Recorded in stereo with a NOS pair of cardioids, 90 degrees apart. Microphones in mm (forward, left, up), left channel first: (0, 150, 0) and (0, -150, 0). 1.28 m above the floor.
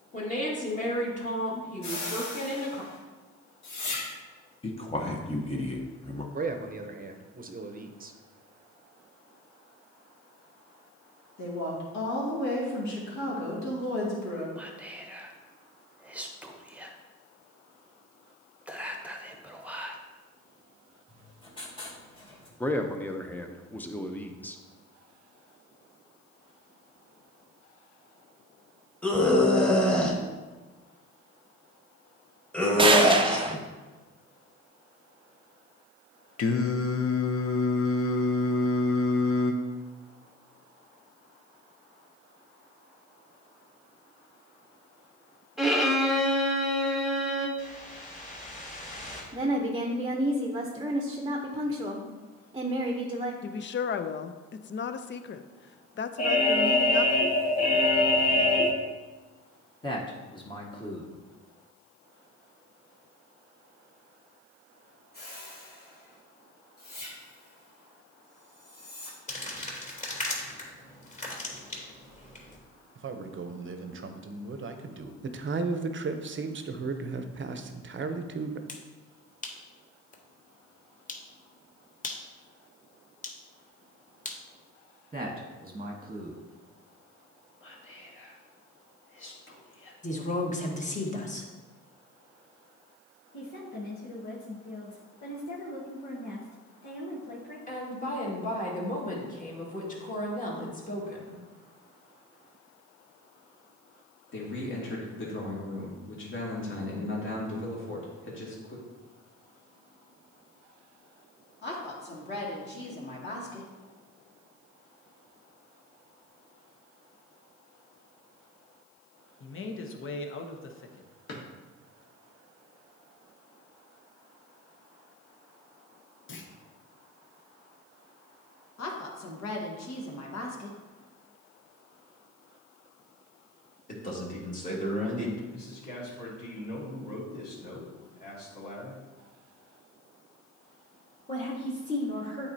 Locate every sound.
0.1 s a woman speaking: 25° left, 1.7 m
1.8 s a whoosh: 65° left, 2 m
4.6 s a man speaking: 20° left, 0.8 m
6.3 s a man speaking: 30° right, 0.8 m
11.4 s a woman speaking: 65° left, 2.5 m
14.6 s whispering: 5° right, 1.0 m
21.1 s writing: 15° left, 2 m
22.6 s a man speaking: 5° left, 0.7 m
29.0 s a scream: 5° left, 1.4 m
32.8 s a gunshot: 20° right, 0.5 m
36.4 s singing: 50° left, 0.7 m
45.6 s a violin: straight ahead, 0.9 m
47.6 s a whoosh: 25° left, 2.5 m
49.3 s a woman speaking: 15° right, 0.8 m
53.4 s a woman speaking: 40° left, 0.5 m
56.2 s an alarm: 60° left, 1.1 m
59.8 s a man speaking: 15° left, 1.0 m
65.1 s a whoosh: 30° left, 2.5 m
69.3 s crumpling: 25° left, 3 m
73.0 s a man speaking: 45° right, 0.8 m
75.2 s a man speaking: 40° right, 0.7 m
78.7 s a finger snap: 25° left, 0.8 m
85.1 s a man speaking: 20° right, 1.2 m
87.6 s whispering: 40° left, 1.9 m
90.0 s a woman speaking: 25° left, 1.3 m
93.3 s a woman speaking: 65° left, 1.4 m
97.7 s a woman speaking: 25° left, 2 m
104.3 s a man speaking: 45° left, 2 m
111.6 s a woman speaking: 35° left, 2 m
119.4 s a man speaking: 45° left, 0.9 m
121.3 s a drawer: 60° left, 1.5 m
126.3 s a clunk: 40° left, 0.9 m
128.8 s a woman speaking: 60° left, 1.4 m
133.9 s a man speaking: 25° left, 1.9 m
135.5 s a man speaking: 35° left, 2.5 m
141.3 s a woman speaking: 20° left, 1.5 m